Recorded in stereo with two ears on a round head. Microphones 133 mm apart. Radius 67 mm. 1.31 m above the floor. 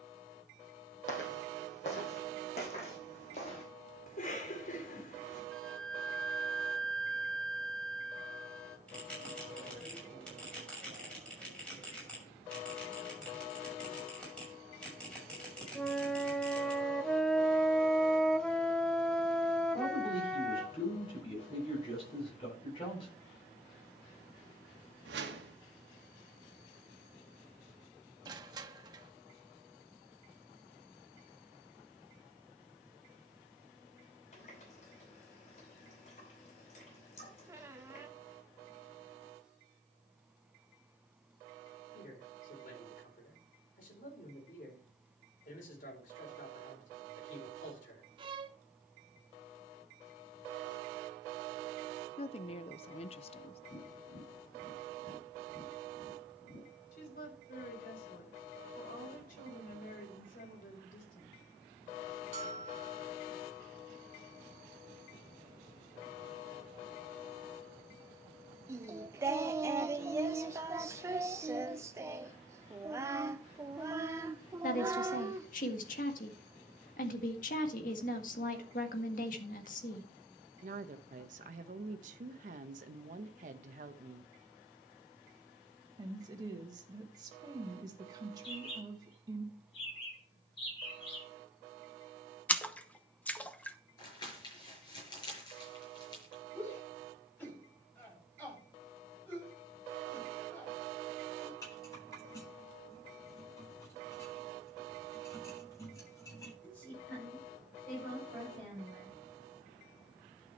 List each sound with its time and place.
1.1 s footsteps: 50° left (ahead or behind), 3.5 m; by 3.6 s 40° left (ahead or behind), 6 m
4.1 s a cough: 55° left (ahead or behind), 4 m
5.5 s a flute: 5° left (ahead or behind), 0.6 m
8.9 s a bell: 5° left (ahead or behind), 6 m
15.8 s a flute: 5° left (ahead or behind), 0.8 m
19.7 s a man speaking: 35° left (ahead or behind), 8 m
25.1 s a whoosh: 80° right, 1.7 m
28.2 s crushing: 30° right (ahead or behind), 0.9 m
34.3 s a running tap: 45° left (ahead or behind), 5.5 m
37.5 s a squeak: 20° right (ahead or behind), 1.1 m
41.9 s a man speaking: 55° left (ahead or behind), 4.5 m
48.2 s a violin: 30° right (ahead or behind), 0.7 m
52.2 s a woman speaking: 40° left (ahead or behind), 0.6 m
53.7 s tapping: 55° left (ahead or behind), 5 m
56.9 s a woman speaking: 60° left (ahead or behind), 4.5 m
62.3 s a bell: 50° right (ahead or behind), 1.7 m
68.7 s singing: 20° right (ahead or behind), 0.7 m
74.6 s a woman speaking: 55° left (ahead or behind), 1.8 m
80.6 s a woman speaking: 50° right (ahead or behind), 1.1 m
86.0 s a woman speaking: 25° right (ahead or behind), 1.9 m
88.4 s a bird: 35° left (ahead or behind), 6.5 m
92.5 s a splash: 10° left (ahead or behind), 1.0 m
94.0 s crumpling: 30° left (ahead or behind), 6.5 m
96.5 s a shout: 10° left (ahead or behind), 8.5 m
101.6 s a rattle: 25° left (ahead or behind), 8.5 m
106.6 s a woman speaking: 10° left (ahead or behind), 6 m